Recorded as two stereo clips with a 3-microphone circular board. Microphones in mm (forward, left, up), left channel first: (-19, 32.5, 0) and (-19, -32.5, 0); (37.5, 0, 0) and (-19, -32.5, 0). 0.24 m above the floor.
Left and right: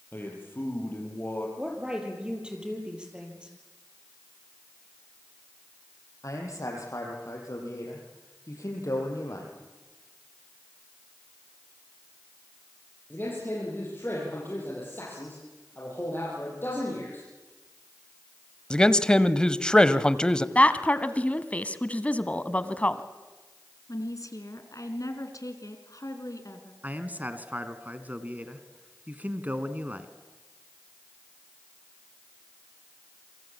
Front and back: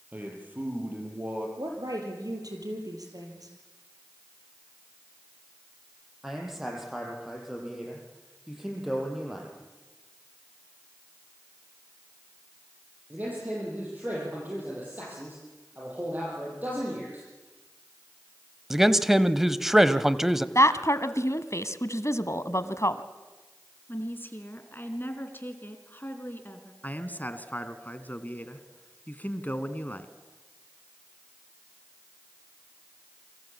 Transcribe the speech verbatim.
I had food and water. What right have you to do these things? I am satisfied, replied Zobeida. You can go when you like. Against him and his dread hunters and assassins, I will hold out for a dozen years. Against him and his treasure hunters. That part of the human face which is visible above the collar. When he's here, I never take it, hardly ever. I am satisfied, replied Zobeida. You can go when you like.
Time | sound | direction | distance
0.1 | a man speaking | 145° left | 7 m
1.6 | a woman speaking | 165° right | 6 m
6.2 | a man speaking | 125° left | 7 m
13.1 | a man speaking | 145° left | 8 m
18.7 | a man speaking | 135° left | 0.9 m
20.6 | a woman speaking | 30° left | 1.4 m
23.9 | a woman speaking | 80° left | 3.5 m
26.8 | a man speaking | 30° right | 2 m